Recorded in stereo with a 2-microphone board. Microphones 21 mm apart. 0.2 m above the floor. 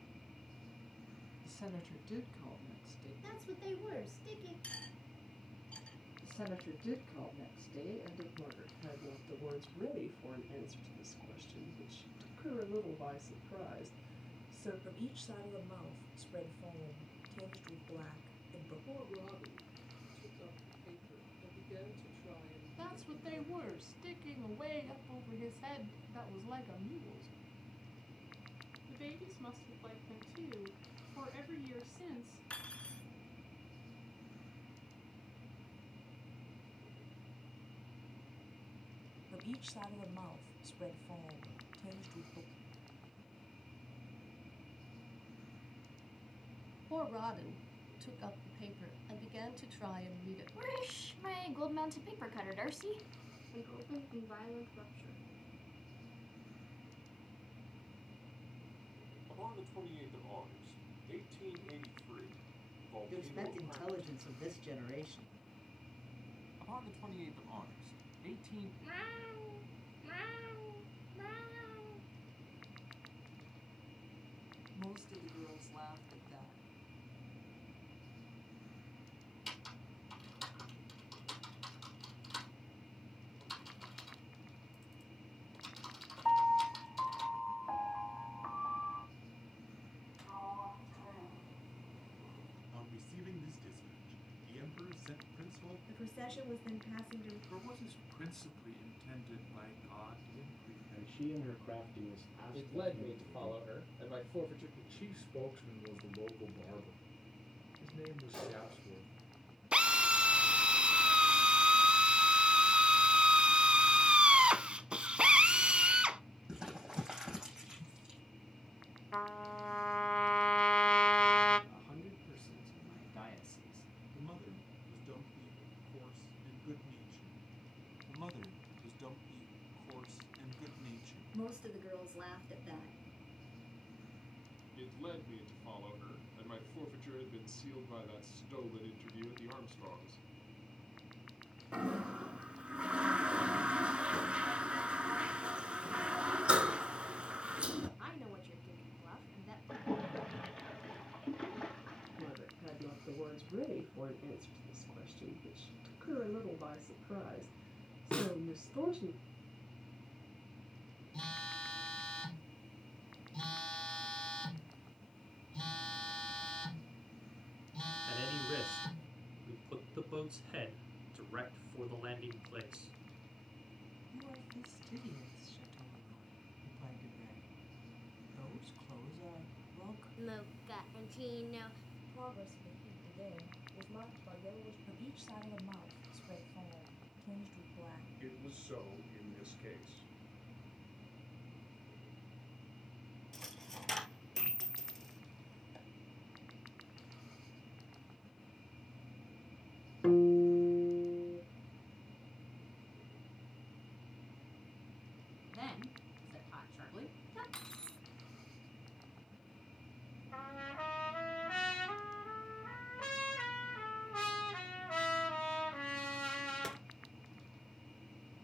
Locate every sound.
1.4 s a woman speaking: 10° left (ahead or behind), 1.6 m; by 3.1 s 5° left (ahead or behind), 2.5 m
3.2 s a woman speaking: 10° left (ahead or behind), 4 m
4.6 s cutlery clinking: 65° left (ahead or behind), 1.7 m
6.2 s a woman speaking: 45° left (ahead or behind), 2 m
8.4 s a woman speaking: 5° right (ahead or behind), 4.5 m
14.8 s a woman speaking: 10° left (ahead or behind), 2.5 m
18.9 s a woman speaking: 5° right (ahead or behind), 4 m
22.8 s a woman speaking: 30° right (ahead or behind), 1.5 m
28.9 s a woman speaking: 10° right (ahead or behind), 1.8 m
32.5 s cutlery clinking: 60° left (ahead or behind), 1.5 m
39.3 s a woman speaking: 5° left (ahead or behind), 1.0 m
41.4 s breathing: 10° right (ahead or behind), 5 m
46.9 s a woman speaking: 30° right (ahead or behind), 1.2 m
50.5 s a woman speaking: 5° right (ahead or behind), 1.3 m
53.5 s a woman speaking: 50° left (ahead or behind), 2 m
59.3 s a man speaking: 15° right (ahead or behind), 5 m
63.1 s a man speaking: 35° right (ahead or behind), 1.9 m
66.6 s a man speaking: 35° right (ahead or behind), 1.2 m
68.8 s a cat meowing: centre (ahead or behind), 1.1 m
74.8 s a woman speaking: 40° right (ahead or behind), 1.5 m
79.5 s typing on a keyboard: centre (ahead or behind), 3.5 m
86.2 s a piano: 5° left (ahead or behind), 1.0 m
90.2 s a sliding door: 15° right (ahead or behind), 1.6 m
92.7 s a man speaking: 30° right (ahead or behind), 2.5 m
95.9 s a woman speaking: 15° left (ahead or behind), 3 m
97.5 s a man speaking: 10° left (ahead or behind), 2.5 m
100.9 s a man speaking: 35° left (ahead or behind), 3 m
102.5 s a man speaking: 30° right (ahead or behind), 4.5 m
104.8 s a man speaking: 40° left (ahead or behind), 3 m
108.3 s a gunshot: 10° left (ahead or behind), 4 m
109.7 s a drill: 55° right (ahead or behind), 0.6 m
116.5 s crumpling: 35° right (ahead or behind), 5.5 m
119.1 s a trumpet: 45° left (ahead or behind), 0.7 m
121.7 s a man speaking: 35° left (ahead or behind), 1.2 m
124.1 s a man speaking: 30° right (ahead or behind), 3 m
128.1 s a man speaking: 20° right (ahead or behind), 1.0 m
131.3 s a woman speaking: 55° right (ahead or behind), 3 m
134.8 s a man speaking: 35° left (ahead or behind), 1.9 m
141.7 s a toilet flushing: 60° right (ahead or behind), 0.7 m
148.0 s a woman speaking: 30° right (ahead or behind), 1.6 m
149.7 s a splash: 30° left (ahead or behind), 3.5 m
152.2 s a woman speaking: 40° right (ahead or behind), 1.4 m
158.1 s a snare drum: 50° left (ahead or behind), 1.9 m
161.1 s a phone buzzing: 40° left (ahead or behind), 4 m
168.1 s a man speaking: 45° right (ahead or behind), 1.8 m
174.1 s a woman speaking: 10° right (ahead or behind), 1.8 m
180.2 s singing: 10° right (ahead or behind), 0.6 m
182.1 s a woman speaking: 45° right (ahead or behind), 5 m
184.9 s a woman speaking: 25° right (ahead or behind), 1.3 m
188.2 s a man speaking: 55° right (ahead or behind), 4 m
193.3 s a dropped coin: 10° left (ahead or behind), 1.6 m
200.0 s a guitar: 50° left (ahead or behind), 1.6 m
205.5 s a woman speaking: 10° left (ahead or behind), 2 m
207.5 s cutlery clinking: 25° left (ahead or behind), 1.1 m
210.3 s a trumpet: 45° left (ahead or behind), 3.5 m
216.6 s a gunshot: 25° left (ahead or behind), 0.8 m